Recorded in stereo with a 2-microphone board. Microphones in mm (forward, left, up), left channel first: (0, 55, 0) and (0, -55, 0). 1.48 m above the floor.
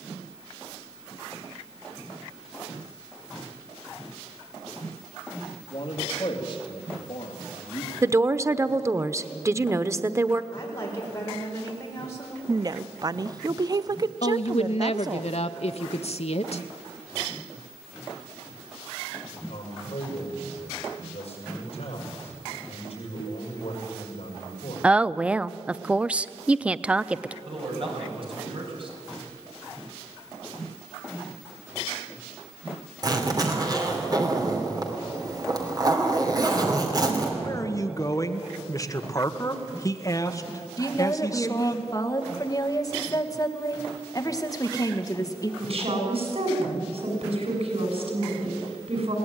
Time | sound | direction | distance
5.7 | a man speaking | 45° left (ahead or behind) | 3.5 m
8.0 | a woman speaking | 25° right (ahead or behind) | 0.9 m
10.5 | a woman speaking | 25° left (ahead or behind) | 4.5 m
12.5 | a woman speaking | 35° right (ahead or behind) | 0.6 m
14.2 | a woman speaking | 70° left (ahead or behind) | 0.6 m
19.2 | a man speaking | 60° left (ahead or behind) | 7.5 m
24.8 | a woman speaking | 10° right (ahead or behind) | 0.5 m
27.4 | a man speaking | 50° right (ahead or behind) | 7 m
33.0 | a zipper | 35° right (ahead or behind) | 3 m
37.4 | a man speaking | 30° left (ahead or behind) | 1.4 m
40.8 | a woman speaking | 30° left (ahead or behind) | 1.9 m
45.6 | a woman speaking | 70° right (ahead or behind) | 7 m